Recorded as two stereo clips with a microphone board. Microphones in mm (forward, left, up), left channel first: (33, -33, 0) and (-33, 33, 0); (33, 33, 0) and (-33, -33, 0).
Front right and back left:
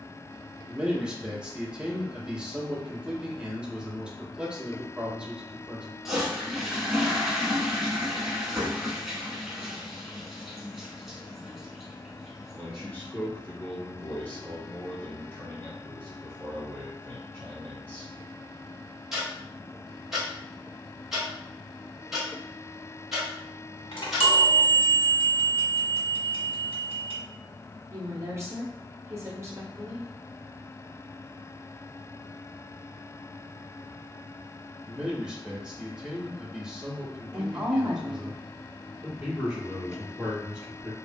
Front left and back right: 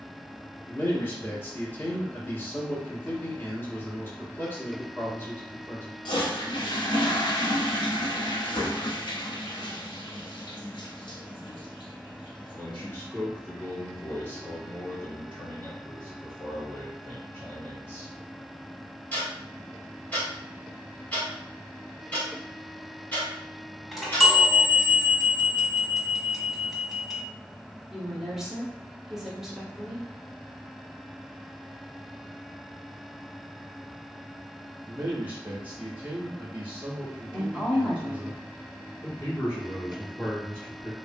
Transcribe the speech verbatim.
In many respects, the attainment of these somewhat conflicting ends was the most perplexing of the problems which confronted him. When she spoke, the golden voice held more than returning echoes of the faraway, faint China ants. "You were there, sir?" he said respectfully. In many respects, the attainment of these somewhat conflicting ends was a... What papers are those? Inquired Mister Pickwick.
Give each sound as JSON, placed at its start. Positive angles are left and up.
{"t": 0.7, "sound": "a man speaking", "azimuth_deg": 70, "distance_m": 0.8}
{"t": 6.0, "sound": "a toilet flushing", "azimuth_deg": 50, "distance_m": 0.6}
{"t": 12.5, "sound": "a man speaking", "azimuth_deg": 5, "distance_m": 1.3}
{"t": 19.1, "sound": "ticking", "azimuth_deg": 60, "distance_m": 1.3}
{"t": 23.9, "sound": "a chime", "azimuth_deg": -45, "distance_m": 0.8}
{"t": 27.9, "sound": "a woman speaking", "azimuth_deg": 145, "distance_m": 0.8}
{"t": 34.9, "sound": "a man speaking", "azimuth_deg": -160, "distance_m": 0.7}
{"t": 37.3, "sound": "a woman speaking", "azimuth_deg": 95, "distance_m": 0.7}
{"t": 39.0, "sound": "a man speaking", "azimuth_deg": 60, "distance_m": 1.4}